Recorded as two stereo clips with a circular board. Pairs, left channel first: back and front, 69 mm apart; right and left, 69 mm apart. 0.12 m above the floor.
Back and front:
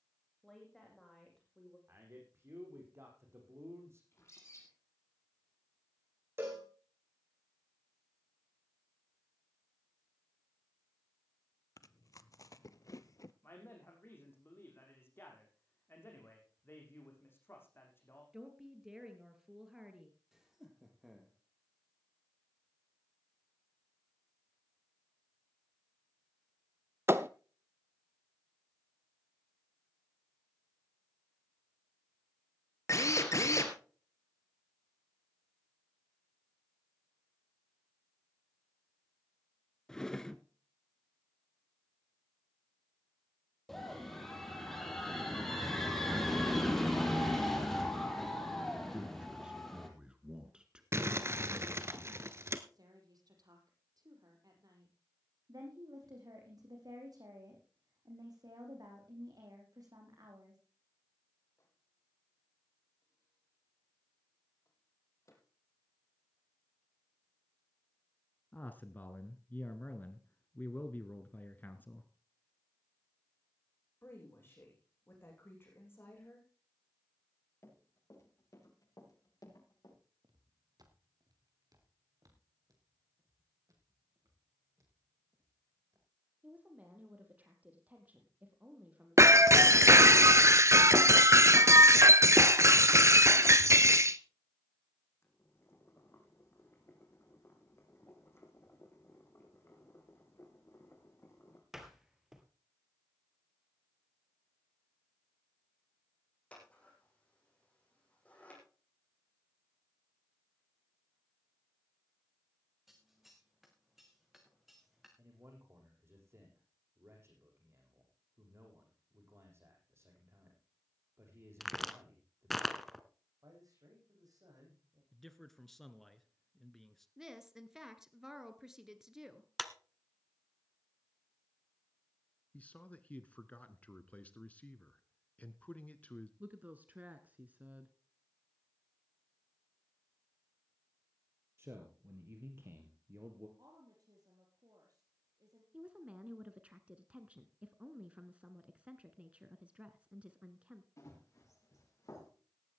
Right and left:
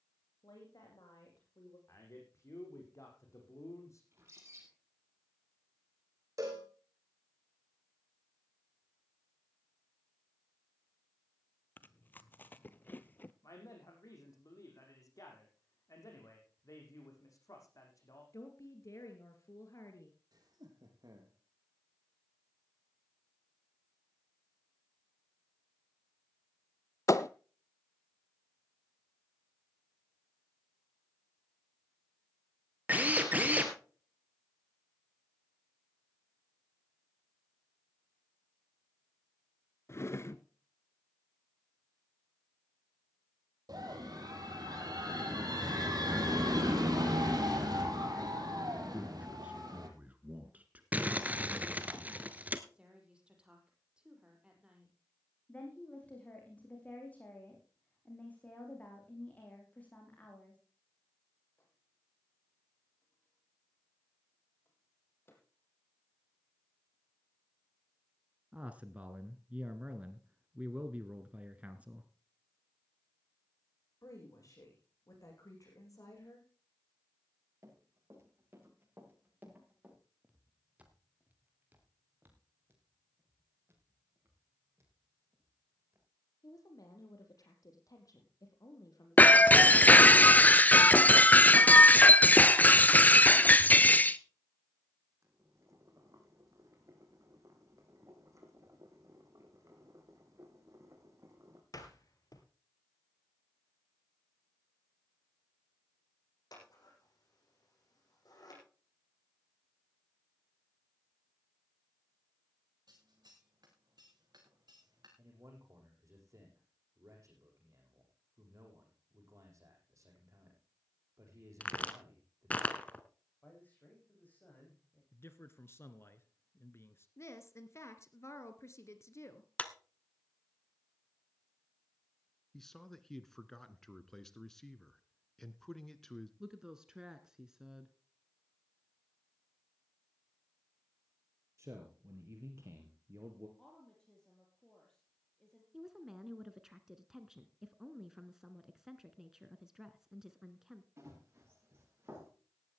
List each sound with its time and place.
0.4 s a woman speaking: 95° right, 8 m
1.9 s a man speaking: 50° right, 6 m
4.1 s a bird: 135° left, 5 m
6.4 s a cowbell: 55° left, 4 m
11.8 s chewing: 150° right, 0.7 m
13.4 s a man speaking: 125° right, 6 m
18.3 s a woman speaking: 80° right, 2.5 m
20.3 s laughter: 85° left, 3.5 m
27.1 s a thud: 50° right, 0.7 m
32.9 s a drill: 150° left, 2 m
39.9 s a drawer: 100° right, 0.8 m
43.7 s a scream: 95° left, 4.5 m
48.9 s a man speaking: 60° left, 1.8 m
50.9 s crumpling: 30° left, 1.1 m
52.7 s a woman speaking: 15° left, 5.5 m
55.5 s a woman speaking: 20° right, 6 m
61.6 s a microwave: 140° right, 4 m
68.5 s a man speaking: 145° left, 1.2 m
74.0 s a woman speaking: 125° right, 9 m
77.6 s running footsteps: 135° left, 7.5 m; by 80.0 s 160° left, 7.5 m
80.2 s footsteps: 15° left, 3 m; by 86.0 s 40° left, 8.5 m
86.4 s a woman speaking: 65° right, 4.5 m
89.2 s breaking glass: 30° right, 0.7 m
95.2 s boiling: 130° left, 4 m
101.7 s a door slam: 85° right, 2.5 m
106.5 s scissors: 110° right, 7 m
112.9 s scissors: 85° left, 4 m
115.2 s a man speaking: 50° left, 7.5 m
121.6 s a crack: 95° right, 1.0 m
123.4 s a man speaking: 25° right, 9 m
125.1 s a man speaking: 95° right, 1.5 m
127.2 s a woman speaking: 80° right, 1.6 m
129.6 s a clap: 90° right, 1.0 m
132.5 s a man speaking: 165° right, 1.1 m
136.4 s a woman speaking: 20° left, 1.1 m
141.6 s a man speaking: 50° left, 2.5 m
143.6 s a woman speaking: 15° right, 4 m
145.7 s a woman speaking: 20° left, 1.1 m
151.0 s running footsteps: 140° left, 8 m; by 152.3 s 145° left, 7 m